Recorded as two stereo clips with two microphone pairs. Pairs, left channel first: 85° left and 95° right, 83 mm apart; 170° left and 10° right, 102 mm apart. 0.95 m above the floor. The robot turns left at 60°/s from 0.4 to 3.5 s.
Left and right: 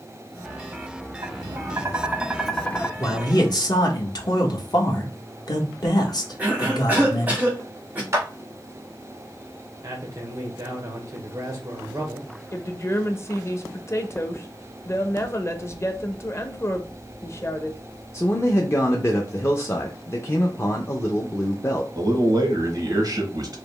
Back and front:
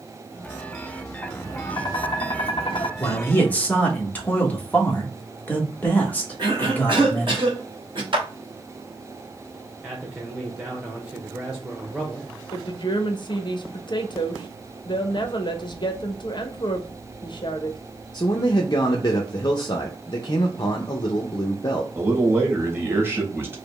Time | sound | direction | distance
1.2 | tapping | 115° right | 0.7 m
3.0 | a man speaking | 130° left | 1.2 m
6.4 | a cough | 25° right | 1.5 m
8.1 | a clap | 40° right | 0.9 m
9.8 | a man speaking | 80° right | 0.8 m
12.5 | a woman speaking | 135° left | 0.8 m
18.1 | a man speaking | 135° left | 0.6 m
21.9 | a man speaking | 70° right | 1.2 m